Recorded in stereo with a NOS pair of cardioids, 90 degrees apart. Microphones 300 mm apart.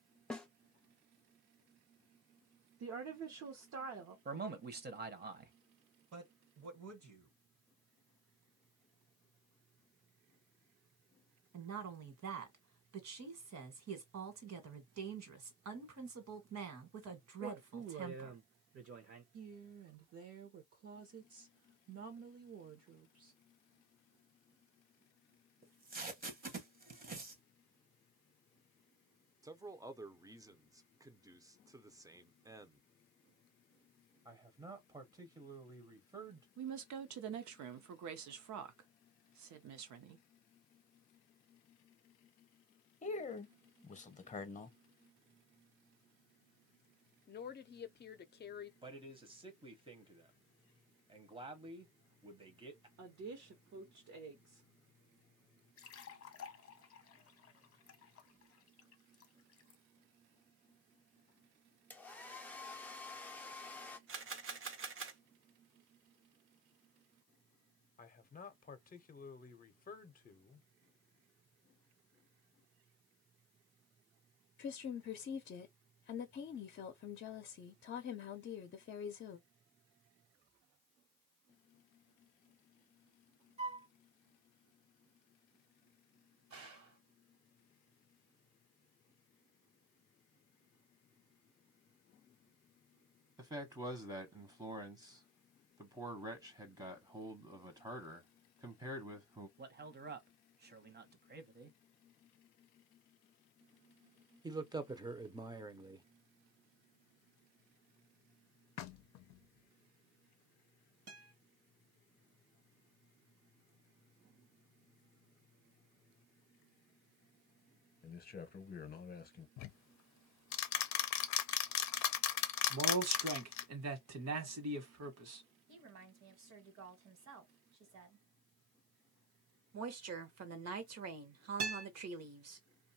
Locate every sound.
0.3 s a snare drum: 5° left, 0.5 m
2.8 s a woman speaking: 60° right, 0.9 m
4.2 s a man speaking: 35° right, 0.8 m
6.1 s a man speaking: 65° right, 1.3 m
11.5 s a woman speaking: 60° right, 1.4 m
17.4 s a man speaking: 45° right, 0.8 m
19.3 s a woman speaking: 50° right, 0.8 m
25.6 s tape being pulled: 30° right, 0.9 m
29.4 s a man speaking: 10° right, 0.6 m
34.2 s a man speaking: 15° right, 0.7 m
36.6 s a woman speaking: 70° right, 0.8 m
43.0 s a man speaking: 25° left, 0.8 m
47.3 s a woman speaking: 35° left, 0.6 m
48.8 s a man speaking: 20° right, 0.8 m
53.0 s a woman speaking: 70° right, 1.0 m
55.8 s a splash: 50° left, 0.7 m
61.9 s a hair dryer: 5° left, 0.5 m
64.1 s a camera shutter: 45° right, 0.7 m
68.0 s a man speaking: 30° left, 0.7 m
74.6 s a woman speaking: 40° left, 0.6 m
83.6 s a flute: 20° right, 0.7 m
86.5 s a gunshot: 70° right, 1.4 m
93.4 s a man speaking: 15° right, 0.8 m
99.6 s a man speaking: 35° right, 0.9 m
104.4 s a man speaking: 15° right, 0.6 m
108.8 s knocking: 65° left, 0.5 m
111.1 s a guitar: 60° right, 1.1 m
118.0 s a man speaking: 30° left, 0.9 m
119.6 s ticking: 70° left, 0.6 m
122.7 s a man speaking: 60° right, 1.2 m
125.7 s a woman speaking: 65° right, 1.4 m
129.7 s a woman speaking: 60° right, 1.0 m
131.6 s a guitar: 65° right, 1.2 m